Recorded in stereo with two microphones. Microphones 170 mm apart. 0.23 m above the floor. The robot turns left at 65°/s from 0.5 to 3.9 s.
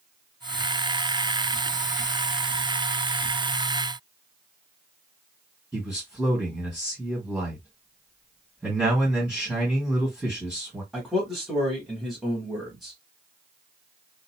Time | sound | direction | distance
5.7 | a man speaking | 5° right (ahead or behind) | 1.7 m
10.9 | a man speaking | centre (ahead or behind) | 1.0 m